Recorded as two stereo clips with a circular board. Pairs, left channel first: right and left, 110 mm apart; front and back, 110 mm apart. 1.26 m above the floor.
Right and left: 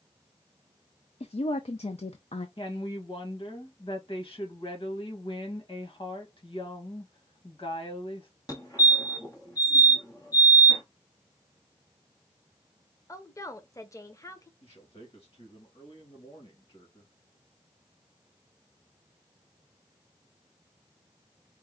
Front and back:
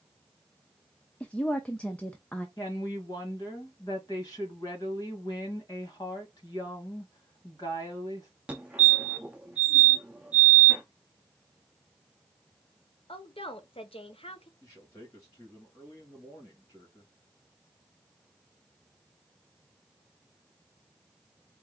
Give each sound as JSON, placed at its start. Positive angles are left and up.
{"t": 1.2, "sound": "a woman speaking", "azimuth_deg": -80, "distance_m": 0.5}
{"t": 2.6, "sound": "a woman speaking", "azimuth_deg": -50, "distance_m": 1.8}
{"t": 8.5, "sound": "a fire alarm", "azimuth_deg": -110, "distance_m": 1.2}
{"t": 13.1, "sound": "a woman speaking", "azimuth_deg": -30, "distance_m": 0.8}
{"t": 14.6, "sound": "a man speaking", "azimuth_deg": -60, "distance_m": 2.0}